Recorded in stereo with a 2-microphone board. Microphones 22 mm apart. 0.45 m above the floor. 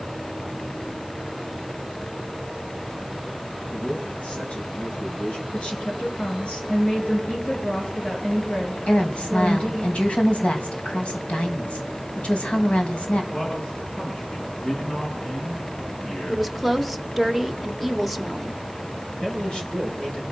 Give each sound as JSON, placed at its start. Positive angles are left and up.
{"t": 3.7, "sound": "a man speaking", "side_deg": 65, "distance_m": 6.5}
{"t": 5.5, "sound": "a woman speaking", "side_deg": 70, "distance_m": 7.5}
{"t": 8.9, "sound": "a woman speaking", "side_deg": 70, "distance_m": 3.0}
{"t": 13.3, "sound": "a man speaking", "side_deg": 80, "distance_m": 6.5}
{"t": 16.3, "sound": "a woman speaking", "side_deg": 0, "distance_m": 1.1}
{"t": 19.2, "sound": "a man speaking", "side_deg": 55, "distance_m": 7.5}